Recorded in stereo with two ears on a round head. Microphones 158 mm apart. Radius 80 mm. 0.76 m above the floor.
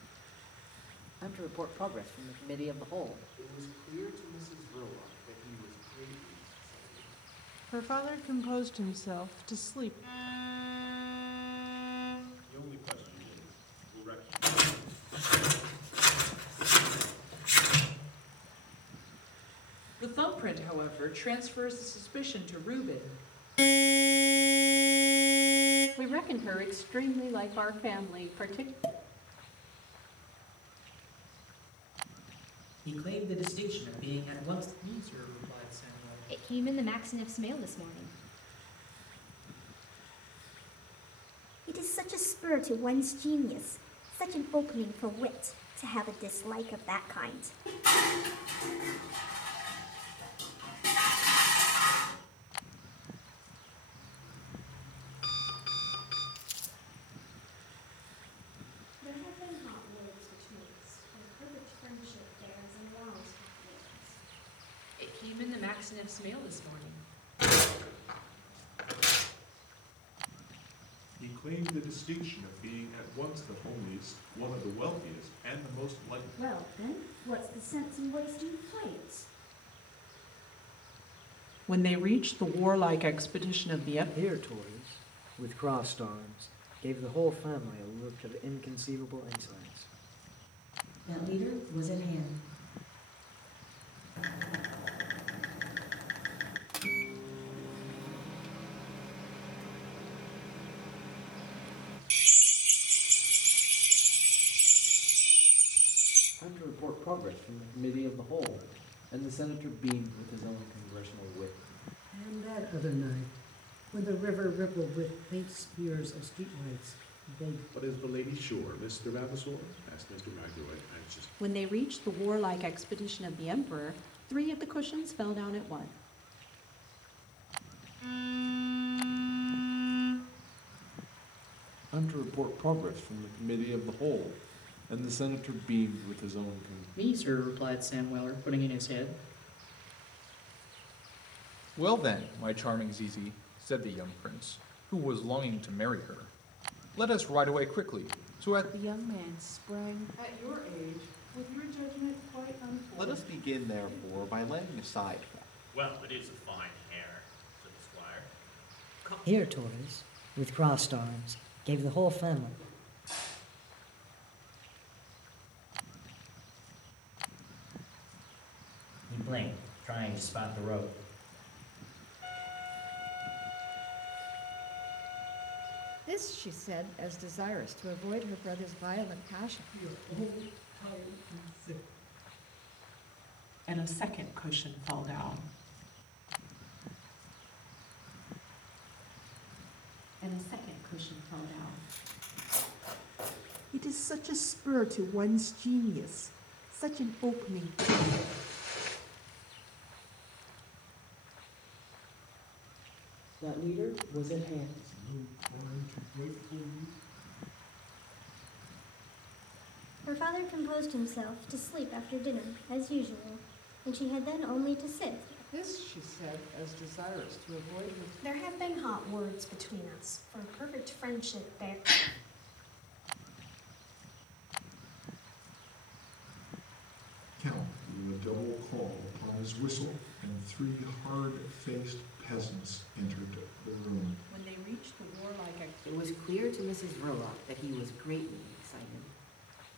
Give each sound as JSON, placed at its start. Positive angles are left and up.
{"t": 1.2, "sound": "a man speaking", "side_deg": 0, "distance_m": 1.2}
{"t": 3.4, "sound": "a man speaking", "side_deg": 25, "distance_m": 3.0}
{"t": 7.7, "sound": "a woman speaking", "side_deg": 25, "distance_m": 0.6}
{"t": 10.0, "sound": "a violin", "side_deg": 40, "distance_m": 3.0}
{"t": 12.5, "sound": "a man speaking", "side_deg": 80, "distance_m": 5.5}
{"t": 14.4, "sound": "scissors", "side_deg": 65, "distance_m": 2.0}
{"t": 20.0, "sound": "a woman speaking", "side_deg": 70, "distance_m": 2.5}
{"t": 23.6, "sound": "a buzzer", "side_deg": 50, "distance_m": 1.9}
{"t": 26.0, "sound": "a woman speaking", "side_deg": 15, "distance_m": 1.3}
{"t": 28.8, "sound": "a pop", "side_deg": 30, "distance_m": 0.9}
{"t": 32.9, "sound": "a man speaking", "side_deg": 80, "distance_m": 5.5}
{"t": 34.8, "sound": "a man speaking", "side_deg": 70, "distance_m": 4.5}
{"t": 36.3, "sound": "a woman speaking", "side_deg": 40, "distance_m": 0.9}
{"t": 41.7, "sound": "a woman speaking", "side_deg": 15, "distance_m": 1.0}
{"t": 47.6, "sound": "dishes clattering", "side_deg": 85, "distance_m": 4.0}
{"t": 54.0, "sound": "an alarm clock", "side_deg": 80, "distance_m": 6.5}
{"t": 56.4, "sound": "crumpling", "side_deg": 80, "distance_m": 1.9}
{"t": 59.0, "sound": "a woman speaking", "side_deg": 35, "distance_m": 5.5}
{"t": 65.0, "sound": "a woman speaking", "side_deg": 75, "distance_m": 3.5}
{"t": 67.4, "sound": "tearing paper", "side_deg": 70, "distance_m": 2.5}
{"t": 71.2, "sound": "a man speaking", "side_deg": 55, "distance_m": 6.0}
{"t": 76.4, "sound": "a woman speaking", "side_deg": 60, "distance_m": 5.5}
{"t": 81.7, "sound": "a woman speaking", "side_deg": 10, "distance_m": 0.9}
{"t": 84.2, "sound": "a man speaking", "side_deg": -10, "distance_m": 0.8}
{"t": 91.1, "sound": "a woman speaking", "side_deg": 70, "distance_m": 5.0}
{"t": 94.2, "sound": "typing on a keyboard", "side_deg": 65, "distance_m": 1.1}
{"t": 96.7, "sound": "a microwave", "side_deg": 0, "distance_m": 0.8}
{"t": 102.1, "sound": "a drill", "side_deg": -40, "distance_m": 1.1}
{"t": 106.4, "sound": "a man speaking", "side_deg": 40, "distance_m": 1.2}
{"t": 112.1, "sound": "a man speaking", "side_deg": -5, "distance_m": 3.5}
{"t": 117.7, "sound": "a man speaking", "side_deg": 55, "distance_m": 1.6}
{"t": 121.4, "sound": "a woman speaking", "side_deg": 5, "distance_m": 0.8}
{"t": 128.0, "sound": "a violin", "side_deg": -35, "distance_m": 1.2}
{"t": 131.9, "sound": "a man speaking", "side_deg": -35, "distance_m": 0.8}
{"t": 137.0, "sound": "a man speaking", "side_deg": 70, "distance_m": 1.7}
{"t": 141.8, "sound": "a man speaking", "side_deg": 25, "distance_m": 0.6}
{"t": 148.7, "sound": "a woman speaking", "side_deg": -20, "distance_m": 1.0}
{"t": 150.2, "sound": "a woman speaking", "side_deg": 25, "distance_m": 6.0}
{"t": 153.0, "sound": "a man speaking", "side_deg": 30, "distance_m": 0.9}
{"t": 155.7, "sound": "a man speaking", "side_deg": 85, "distance_m": 4.0}
{"t": 159.3, "sound": "a man speaking", "side_deg": -35, "distance_m": 0.5}
{"t": 162.6, "sound": "a crack", "side_deg": 25, "distance_m": 5.0}
{"t": 169.1, "sound": "a man speaking", "side_deg": 15, "distance_m": 6.0}
{"t": 172.2, "sound": "a violin", "side_deg": 45, "distance_m": 5.0}
{"t": 176.1, "sound": "a woman speaking", "side_deg": -40, "distance_m": 0.5}
{"t": 179.7, "sound": "a man speaking", "side_deg": 75, "distance_m": 5.5}
{"t": 183.7, "sound": "a woman speaking", "side_deg": 20, "distance_m": 1.5}
{"t": 190.2, "sound": "a woman speaking", "side_deg": 60, "distance_m": 7.0}
{"t": 191.9, "sound": "tearing paper", "side_deg": 20, "distance_m": 3.0}
{"t": 193.7, "sound": "a woman speaking", "side_deg": -15, "distance_m": 0.6}
{"t": 197.8, "sound": "a splash", "side_deg": 70, "distance_m": 6.5}
{"t": 203.4, "sound": "a woman speaking", "side_deg": 35, "distance_m": 2.0}
{"t": 204.8, "sound": "a man speaking", "side_deg": 80, "distance_m": 6.5}
{"t": 210.1, "sound": "a woman speaking", "side_deg": 25, "distance_m": 1.3}
{"t": 215.5, "sound": "a woman speaking", "side_deg": -25, "distance_m": 1.5}
{"t": 218.2, "sound": "a woman speaking", "side_deg": 0, "distance_m": 3.5}
{"t": 221.8, "sound": "a gasp", "side_deg": 55, "distance_m": 1.0}
{"t": 227.4, "sound": "a man speaking", "side_deg": 75, "distance_m": 7.0}
{"t": 234.3, "sound": "a woman speaking", "side_deg": -40, "distance_m": 1.2}
{"t": 235.8, "sound": "a man speaking", "side_deg": 60, "distance_m": 2.5}